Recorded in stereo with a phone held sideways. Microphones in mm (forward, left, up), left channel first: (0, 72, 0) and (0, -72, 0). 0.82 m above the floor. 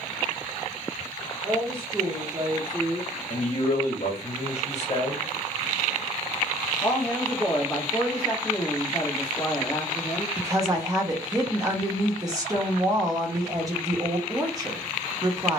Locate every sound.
1.4 s a woman speaking: 15° right (ahead or behind), 1.0 m; by 3.1 s 30° right (ahead or behind), 0.8 m
3.3 s a man speaking: 50° left (ahead or behind), 0.9 m
6.8 s a man speaking: 10° left (ahead or behind), 0.9 m
10.4 s a woman speaking: 25° right (ahead or behind), 0.8 m